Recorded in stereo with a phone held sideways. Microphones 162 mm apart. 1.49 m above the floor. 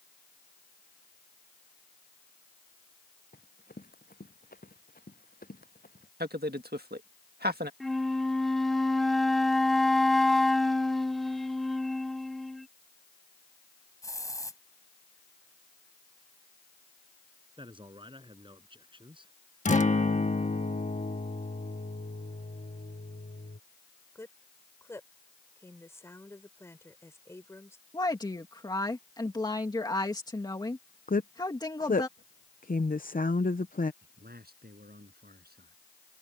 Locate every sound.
3.3 s running footsteps: 65° left (ahead or behind)
6.2 s a man speaking: 80° right
7.8 s a flute: centre (ahead or behind)
14.0 s a hiss: 20° left (ahead or behind)
17.6 s a man speaking: 30° right (ahead or behind)
19.6 s a guitar: 50° left (ahead or behind)
24.1 s a woman speaking: 15° left (ahead or behind)
27.9 s a woman speaking: 25° left (ahead or behind)
31.1 s a woman speaking: 60° left (ahead or behind)
34.0 s a man speaking: 75° right (ahead or behind)